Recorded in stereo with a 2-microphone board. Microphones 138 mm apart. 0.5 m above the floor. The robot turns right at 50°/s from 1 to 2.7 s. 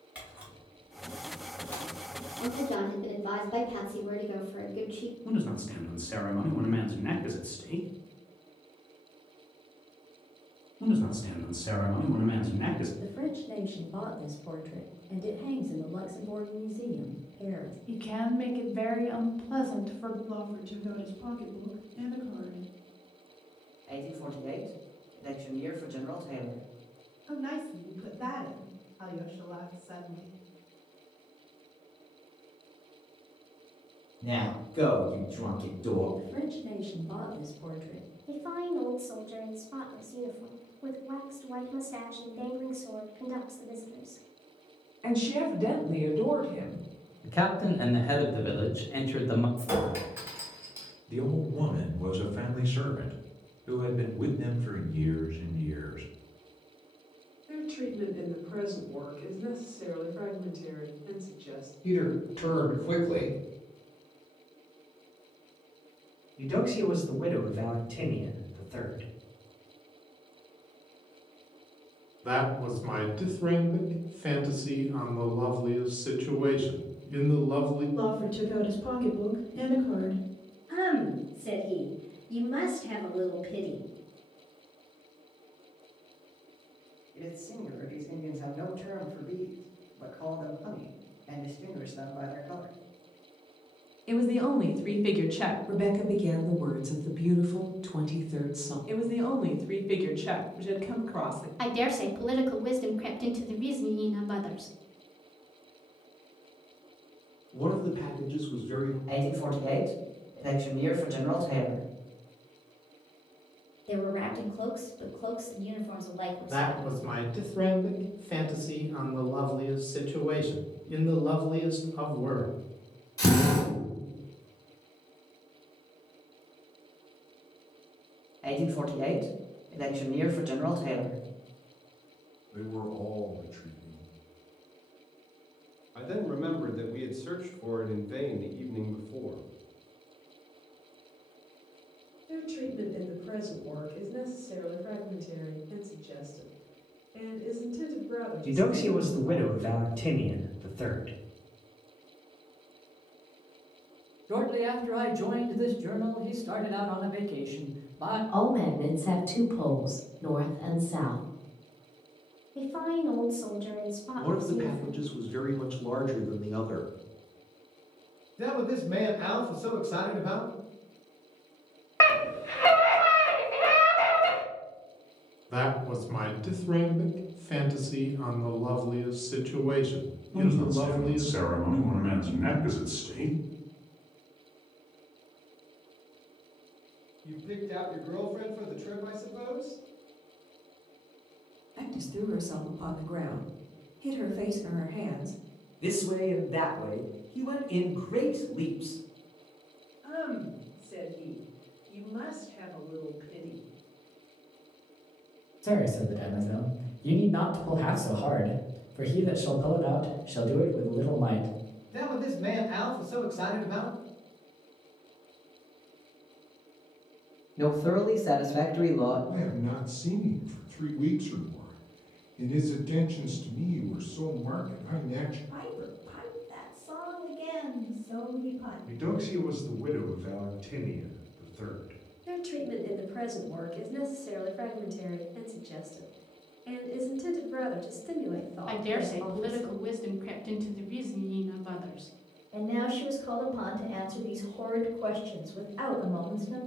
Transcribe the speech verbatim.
Uncle John had been advised by Patsy where to go for a good cheek. One does not stand on ceremony when a man's neck is at stake. One does not stand on ceremony when a man's neck is... The French nation bought this portrait, and it hangs in the Luxembourg Museum, Paris. You can make it very unpleasant for Glover to go his pocketbook and a card. eighteen forty-eight, election year for General Taylor. How nicely you put that in, Alyosha laughed suddenly. Now, go, you drunken dog. The French nation bought this portrait. A fine old soldier in spotless uniform, with waxed white mustache and dangling sword, conducts the visitors. And she evidently adored him. The captain and the head of the village entered the... The old woman was a family servant who had been with them for years and years. Their treatment in the present work is necessarily fragmentary and suggests... Peter turned quickly. Eudoxia was the widow of Valentinian the Third. That was my dithyrambic fantasy on the loveliest situation. In the lovely... Lawford took out his pocketbook and a card. Hum, said he, you must have a little pity. It is singular these Indians have no term for bees, but call them honey, and distinguish them by their color. It was the only three-figure check. Rebecca began the words of the beautiful twenty-third Psalm. It was the only three-figure check which had come across the... I dare say political wisdom crept into the reasoning of others. One of the packages was very... eighteen forty-eight, election year for General Taylor. They were wrapped in cloaks, but cloaks and uniforms alike were... That was my dithyrambic fantasy on the loveliest situation, in the loveliest of worlds. eighteen forty-eight, election year for General Taylor. They were all retreating. I then remembered that we had searched for it in vain the evening before. Their treatment in the present work is necessarily fragmentary and suggestive, and is intended rather... Eudoxia was the widow of Valentinian the Third. Shortly after I joined this journal, he started out on a vacation. But all magnets have two poles, north and south. A fine old soldier in spotless... One of the packages was very much larger than the other. Is that what this man Alf was so excited about? That was my dithyrambic fantasy on the loveliest situation. In the loveliest ceremony when a man's neck is at stake. You picked out your girlfriend for the trip, I suppose? Agnes threw herself upon the ground, hid her face in her hands. This way and that way, he went in great leaps. Um, said he, you must have a little pity. Sorry, said the damoiselle, you need not to pull half so hard, for he that shall pull it out shall do it with little might. Is that what this man Alf was so excited about? No thoroughly satisfactory law. I have not seen him for three weeks or more, and his attentions to me were so marked. I naturally... Piper, pipe that song again, so he piped. Eudoxia was the widow of Valentinian the Third. Their treatment in the present work is necessarily fragmentary and suggestive, and is intended rather to stimulate thought. I dare say political wisdom crept into the reasoning of others. And now she was called upon to answer these horrid questions without a moment's notice.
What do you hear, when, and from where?
0.1 s a camera shutter: 10° right (ahead or behind), 1.2 m; by 1.8 s 15° left (ahead or behind), 1.2 m
2.4 s a woman speaking: 50° left (ahead or behind), 1.1 m; by 5.2 s 45° left (ahead or behind), 1.1 m
5.2 s a man speaking: 10° left (ahead or behind), 0.7 m
10.8 s a man speaking: 35° left (ahead or behind), 1.4 m
13.0 s a woman speaking: 15° left (ahead or behind), 1.0 m
17.9 s a woman speaking: 10° left (ahead or behind), 0.7 m
20.3 s a woman speaking: centre (ahead or behind), 1.3 m
23.9 s a man speaking: centre (ahead or behind), 2.0 m
27.3 s a woman speaking: 10° right (ahead or behind), 1.9 m
34.2 s a man speaking: 40° left (ahead or behind), 1.2 m
36.2 s a woman speaking: centre (ahead or behind), 1.6 m
38.3 s a woman speaking: 15° right (ahead or behind), 0.7 m
45.0 s a woman speaking: 35° right (ahead or behind), 1.6 m
47.2 s a man speaking: 20° left (ahead or behind), 0.7 m
49.6 s a clink: 15° right (ahead or behind), 0.9 m
51.1 s a man speaking: 20° right (ahead or behind), 0.7 m
57.5 s a woman speaking: 5° right (ahead or behind), 1.3 m
61.8 s a man speaking: 45° left (ahead or behind), 1.1 m
66.4 s a man speaking: 5° right (ahead or behind), 1.4 m
72.2 s a man speaking: 10° right (ahead or behind), 0.9 m
78.0 s a woman speaking: 10° left (ahead or behind), 1.6 m
80.7 s a woman speaking: 5° left (ahead or behind), 1.3 m
87.1 s a man speaking: 15° left (ahead or behind), 1.2 m
94.1 s a woman speaking: 5° left (ahead or behind), 0.6 m
95.7 s a woman speaking: centre (ahead or behind), 0.8 m
98.9 s a woman speaking: 5° left (ahead or behind), 0.8 m
101.6 s a woman speaking: centre (ahead or behind), 0.8 m
107.5 s a man speaking: 35° left (ahead or behind), 0.9 m
109.1 s a man speaking: 20° right (ahead or behind), 1.8 m
113.9 s a woman speaking: 45° left (ahead or behind), 1.2 m
116.5 s a man speaking: 10° left (ahead or behind), 1.2 m
123.2 s a drill: 25° left (ahead or behind), 1.3 m
128.4 s a man speaking: 5° right (ahead or behind), 0.7 m
132.5 s a man speaking: 20° left (ahead or behind), 0.8 m
135.9 s a man speaking: 5° left (ahead or behind), 0.9 m
142.3 s a woman speaking: 20° right (ahead or behind), 2.0 m
148.4 s a man speaking: 10° left (ahead or behind), 1.2 m
154.3 s a man speaking: 25° right (ahead or behind), 0.7 m
158.3 s a woman speaking: 15° left (ahead or behind), 1.2 m
162.6 s a woman speaking: 10° left (ahead or behind), 0.8 m
164.2 s a man speaking: 10° left (ahead or behind), 0.6 m
168.4 s a man speaking: 15° right (ahead or behind), 1.8 m
172.0 s a scream: 20° left (ahead or behind), 1.2 m
175.5 s a man speaking: centre (ahead or behind), 0.8 m
180.3 s a man speaking: 5° right (ahead or behind), 1.8 m
187.2 s a woman speaking: 15° right (ahead or behind), 1.7 m
191.8 s a woman speaking: 25° right (ahead or behind), 0.8 m
195.8 s a man speaking: 45° left (ahead or behind), 0.9 m
200.0 s a woman speaking: 5° right (ahead or behind), 1.7 m
205.6 s a man speaking: 25° left (ahead or behind), 1.0 m
211.9 s a man speaking: 25° left (ahead or behind), 1.4 m
217.6 s a man speaking: 25° left (ahead or behind), 0.8 m
219.3 s a man speaking: 40° left (ahead or behind), 0.8 m
225.5 s a woman speaking: 45° right (ahead or behind), 1.2 m
228.9 s a man speaking: 5° right (ahead or behind), 0.8 m
232.3 s a woman speaking: 5° left (ahead or behind), 0.9 m
238.7 s a woman speaking: 5° left (ahead or behind), 0.8 m
242.5 s a woman speaking: 25° right (ahead or behind), 1.8 m